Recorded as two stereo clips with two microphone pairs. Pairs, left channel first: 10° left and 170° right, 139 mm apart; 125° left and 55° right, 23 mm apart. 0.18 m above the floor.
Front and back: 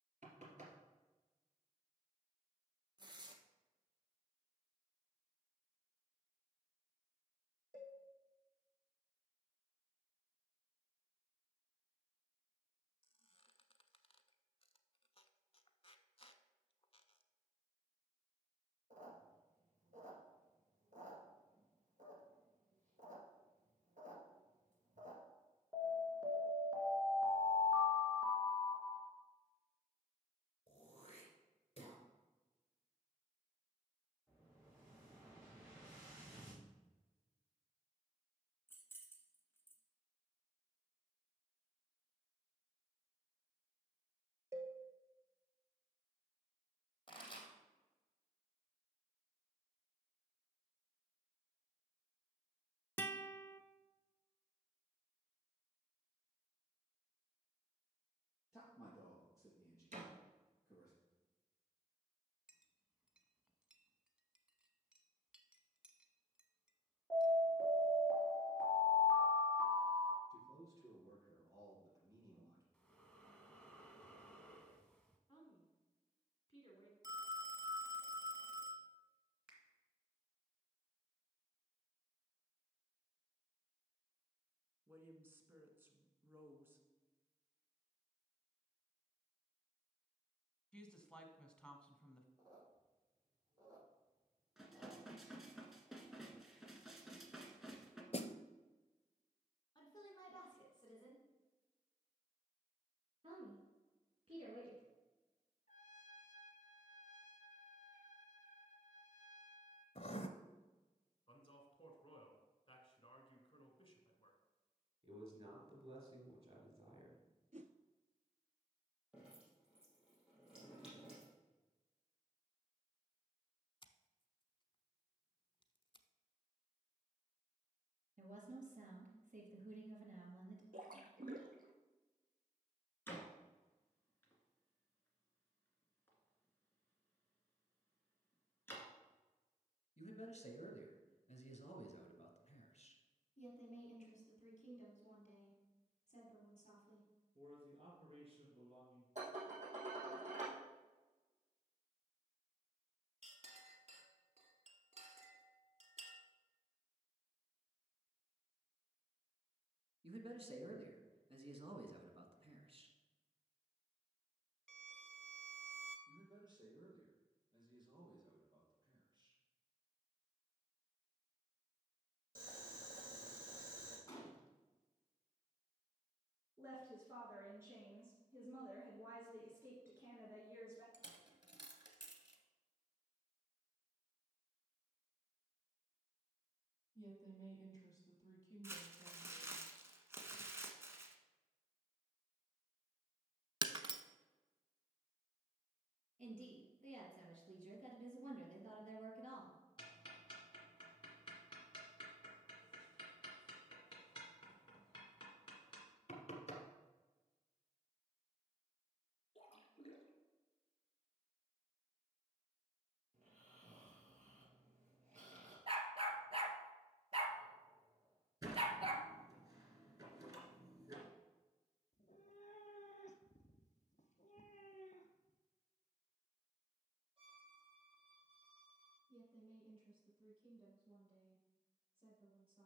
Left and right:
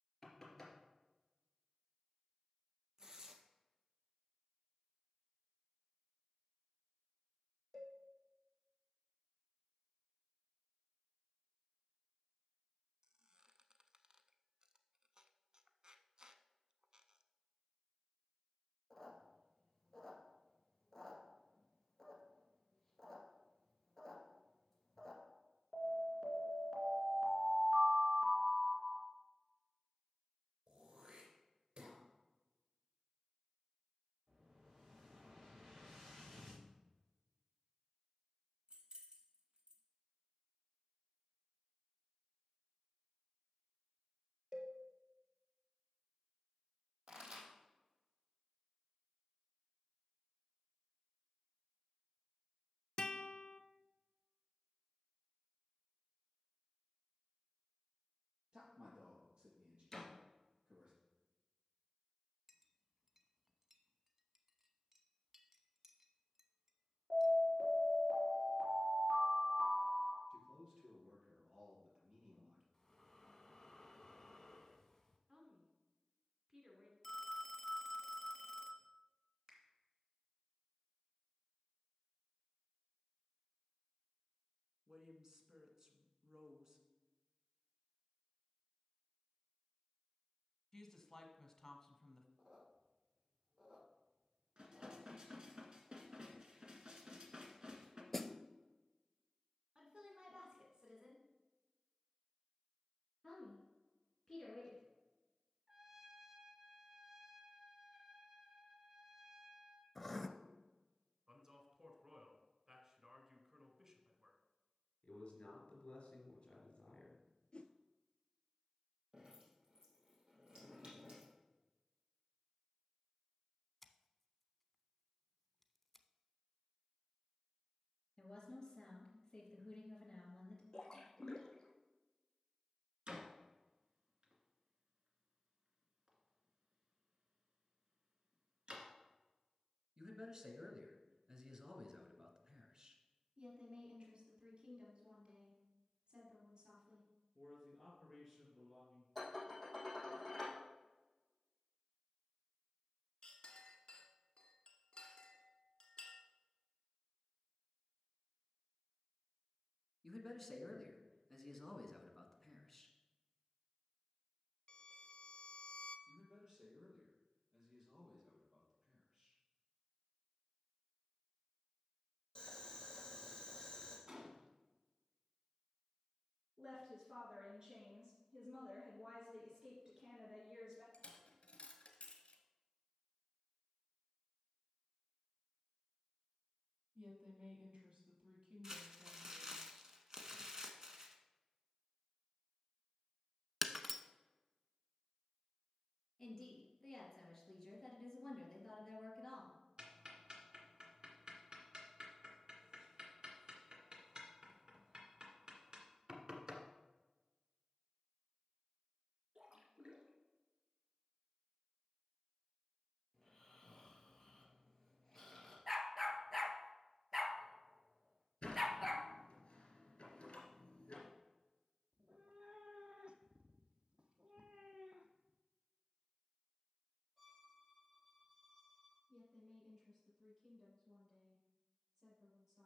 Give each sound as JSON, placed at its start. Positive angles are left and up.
{"t": 0.2, "sound": "knocking", "azimuth_deg": -150, "distance_m": 2.5}
{"t": 3.0, "sound": "tearing paper", "azimuth_deg": -115, "distance_m": 1.2}
{"t": 7.7, "sound": "a cowbell", "azimuth_deg": -155, "distance_m": 3.0}
{"t": 13.0, "sound": "a squeak", "azimuth_deg": -25, "distance_m": 0.5}
{"t": 18.9, "sound": "a squeak", "azimuth_deg": -155, "distance_m": 2.0}
{"t": 25.7, "sound": "an alarm", "azimuth_deg": -120, "distance_m": 1.8}
{"t": 30.7, "sound": "throat clearing", "azimuth_deg": -30, "distance_m": 3.0}
{"t": 34.3, "sound": "an explosion", "azimuth_deg": -95, "distance_m": 4.0}
{"t": 38.7, "sound": "keys jangling", "azimuth_deg": -60, "distance_m": 1.2}
{"t": 44.5, "sound": "a cowbell", "azimuth_deg": -105, "distance_m": 1.6}
{"t": 47.1, "sound": "a pop", "azimuth_deg": -45, "distance_m": 3.0}
{"t": 53.0, "sound": "a guitar", "azimuth_deg": 85, "distance_m": 0.6}
{"t": 58.5, "sound": "a man speaking", "azimuth_deg": -80, "distance_m": 4.0}
{"t": 59.9, "sound": "a door slam", "azimuth_deg": -155, "distance_m": 2.0}
{"t": 62.5, "sound": "a clink", "azimuth_deg": -95, "distance_m": 0.9}
{"t": 67.1, "sound": "an alarm", "azimuth_deg": -60, "distance_m": 3.5}
{"t": 70.3, "sound": "a man speaking", "azimuth_deg": -105, "distance_m": 4.5}
{"t": 72.7, "sound": "breathing", "azimuth_deg": 85, "distance_m": 1.5}
{"t": 75.3, "sound": "a woman speaking", "azimuth_deg": -30, "distance_m": 1.9}
{"t": 77.0, "sound": "a phone ringing", "azimuth_deg": -160, "distance_m": 0.8}
{"t": 79.5, "sound": "a finger snap", "azimuth_deg": -90, "distance_m": 2.0}
{"t": 84.9, "sound": "a woman speaking", "azimuth_deg": -100, "distance_m": 1.5}
{"t": 90.7, "sound": "a woman speaking", "azimuth_deg": 85, "distance_m": 1.1}
{"t": 92.4, "sound": "a squeak", "azimuth_deg": -105, "distance_m": 4.0}
{"t": 94.6, "sound": "dishes clattering", "azimuth_deg": -85, "distance_m": 1.6}
{"t": 98.1, "sound": "a snare drum", "azimuth_deg": 45, "distance_m": 0.7}
{"t": 99.8, "sound": "a woman speaking", "azimuth_deg": -35, "distance_m": 2.0}
{"t": 103.2, "sound": "a woman speaking", "azimuth_deg": -140, "distance_m": 2.5}
{"t": 105.7, "sound": "a trumpet", "azimuth_deg": 5, "distance_m": 1.3}
{"t": 110.0, "sound": "writing", "azimuth_deg": 40, "distance_m": 0.7}
{"t": 111.3, "sound": "a man speaking", "azimuth_deg": -20, "distance_m": 2.0}
{"t": 115.0, "sound": "a man speaking", "azimuth_deg": 155, "distance_m": 3.0}
{"t": 117.5, "sound": "a whoosh", "azimuth_deg": 165, "distance_m": 0.6}
{"t": 119.1, "sound": "dripping", "azimuth_deg": -90, "distance_m": 4.0}
{"t": 123.8, "sound": "scissors", "azimuth_deg": 40, "distance_m": 0.7}
{"t": 128.2, "sound": "a woman speaking", "azimuth_deg": -170, "distance_m": 3.0}
{"t": 130.7, "sound": "a splash", "azimuth_deg": -175, "distance_m": 1.4}
{"t": 133.1, "sound": "a door slam", "azimuth_deg": -65, "distance_m": 2.0}
{"t": 140.0, "sound": "a man speaking", "azimuth_deg": -10, "distance_m": 1.9}
{"t": 143.4, "sound": "a woman speaking", "azimuth_deg": -20, "distance_m": 3.0}
{"t": 147.3, "sound": "a man speaking", "azimuth_deg": -135, "distance_m": 3.0}
{"t": 149.2, "sound": "dishes clattering", "azimuth_deg": -140, "distance_m": 4.0}
{"t": 153.2, "sound": "a clink", "azimuth_deg": 170, "distance_m": 1.7}
{"t": 160.0, "sound": "a man speaking", "azimuth_deg": -150, "distance_m": 1.5}
{"t": 164.7, "sound": "a violin", "azimuth_deg": 95, "distance_m": 0.6}
{"t": 166.1, "sound": "a man speaking", "azimuth_deg": -115, "distance_m": 3.5}
{"t": 172.3, "sound": "boiling", "azimuth_deg": -165, "distance_m": 3.5}
{"t": 174.1, "sound": "a gunshot", "azimuth_deg": -45, "distance_m": 1.6}
{"t": 176.6, "sound": "a woman speaking", "azimuth_deg": -105, "distance_m": 2.5}
{"t": 180.9, "sound": "a dropped coin", "azimuth_deg": 135, "distance_m": 1.4}
{"t": 186.9, "sound": "a woman speaking", "azimuth_deg": -55, "distance_m": 3.5}
{"t": 188.6, "sound": "crumpling", "azimuth_deg": -105, "distance_m": 1.1}
{"t": 193.6, "sound": "breaking glass", "azimuth_deg": -125, "distance_m": 0.7}
{"t": 196.2, "sound": "a woman speaking", "azimuth_deg": -155, "distance_m": 3.5}
{"t": 199.8, "sound": "ticking", "azimuth_deg": -35, "distance_m": 2.5}
{"t": 206.1, "sound": "knocking", "azimuth_deg": -20, "distance_m": 1.4}
{"t": 209.3, "sound": "a splash", "azimuth_deg": -30, "distance_m": 1.6}
{"t": 213.1, "sound": "snoring", "azimuth_deg": -150, "distance_m": 2.5}
{"t": 215.7, "sound": "a dog barking", "azimuth_deg": -130, "distance_m": 1.1}
{"t": 218.4, "sound": "a sliding door", "azimuth_deg": 135, "distance_m": 2.0}
{"t": 221.9, "sound": "a cat meowing", "azimuth_deg": -20, "distance_m": 0.9}
{"t": 227.2, "sound": "a violin", "azimuth_deg": -125, "distance_m": 4.5}
{"t": 229.1, "sound": "a woman speaking", "azimuth_deg": -125, "distance_m": 4.5}